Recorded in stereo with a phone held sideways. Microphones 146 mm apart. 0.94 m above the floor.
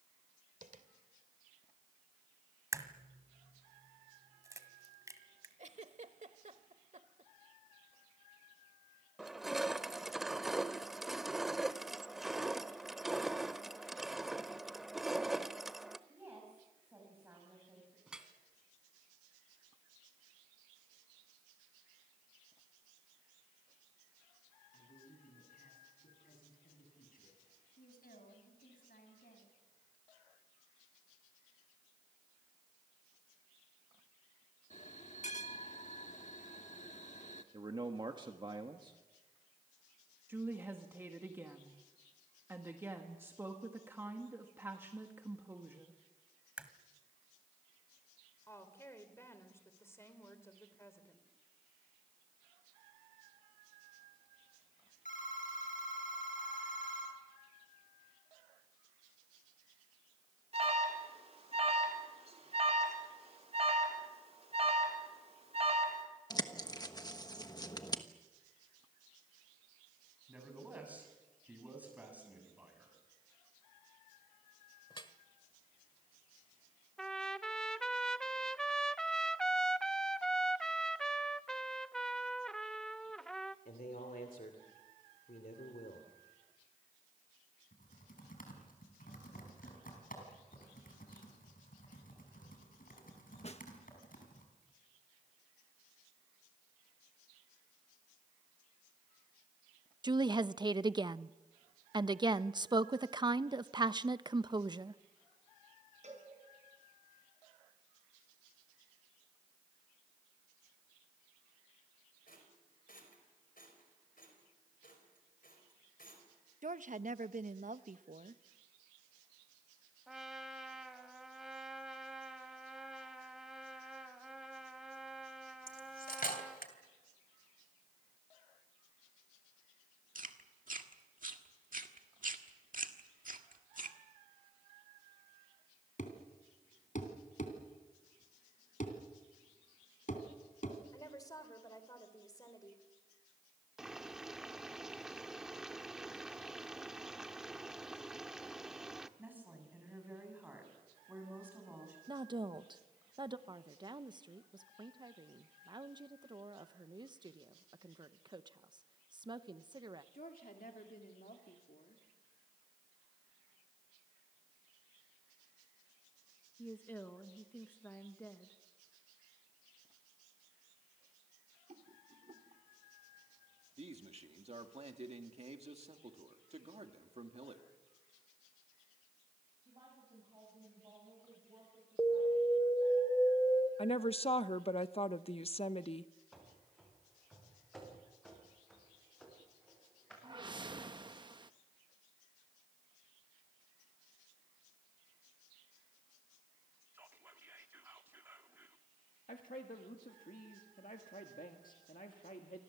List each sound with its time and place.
0.6 s tapping: 60° right (ahead or behind), 1.9 m
2.7 s a crack: 20° right (ahead or behind), 1.8 m
5.6 s a giggle: 55° right (ahead or behind), 1.1 m
9.2 s crushing: centre (ahead or behind), 1.0 m
16.1 s a woman speaking: 15° right (ahead or behind), 6 m
18.1 s dripping: 5° right (ahead or behind), 2 m
24.7 s a man speaking: 75° left (ahead or behind), 8.5 m
27.8 s a woman speaking: 85° left, 5.5 m
34.7 s a bell: 55° left (ahead or behind), 1.3 m
37.5 s a man speaking: 30° right (ahead or behind), 1.4 m
40.3 s a woman speaking: 15° right (ahead or behind), 1.8 m
46.6 s a crack: 10° right (ahead or behind), 1.9 m
48.5 s a woman speaking: 20° left (ahead or behind), 3 m
55.0 s a phone ringing: 60° left (ahead or behind), 3.5 m
60.5 s an alarm: 45° right (ahead or behind), 4.5 m
66.3 s a bird: 25° left (ahead or behind), 1.2 m
70.3 s a man speaking: 10° right (ahead or behind), 7 m
74.9 s dripping: 35° left (ahead or behind), 1.2 m
77.0 s a trumpet: 5° left (ahead or behind), 0.7 m
83.7 s a man speaking: 80° left, 2.5 m
87.7 s typing on a keyboard: 75° left (ahead or behind), 5.5 m
93.4 s a snare drum: 45° left (ahead or behind), 1.0 m
100.0 s a woman speaking: 30° right (ahead or behind), 0.6 m
106.0 s a cowbell: 55° right (ahead or behind), 4 m
112.3 s a rattle: 80° left, 5.5 m
116.6 s a woman speaking: 60° right (ahead or behind), 0.7 m
120.1 s a trumpet: 5° right (ahead or behind), 2 m
125.7 s cutlery clinking: 80° left, 3 m
130.2 s chewing: 70° right (ahead or behind), 1.7 m
136.0 s a thud: 65° left (ahead or behind), 3 m
140.9 s a woman speaking: 25° left (ahead or behind), 3 m
143.8 s boiling: 5° right (ahead or behind), 1.0 m
149.2 s a woman speaking: 15° right (ahead or behind), 7.5 m
152.1 s a woman speaking: 30° right (ahead or behind), 1.0 m
153.5 s a woman speaking: 30° right (ahead or behind), 0.9 m
160.1 s a woman speaking: 75° left (ahead or behind), 2.5 m
166.6 s a woman speaking: 15° left (ahead or behind), 1.2 m
171.7 s a rattle: 55° right (ahead or behind), 2.5 m
173.8 s a man speaking: 45° right (ahead or behind), 2.0 m
179.7 s a woman speaking: 30° right (ahead or behind), 7.5 m
182.0 s an alarm: 15° left (ahead or behind), 1.0 m
183.8 s a woman speaking: 45° left (ahead or behind), 0.6 m
186.3 s running footsteps: centre (ahead or behind), 8.5 m; by 190.1 s 5° left (ahead or behind), 11 m
190.2 s a whoosh: 30° right (ahead or behind), 0.7 m
196.9 s whispering: 15° right (ahead or behind), 1.7 m
199.3 s a man speaking: 70° left (ahead or behind), 1.7 m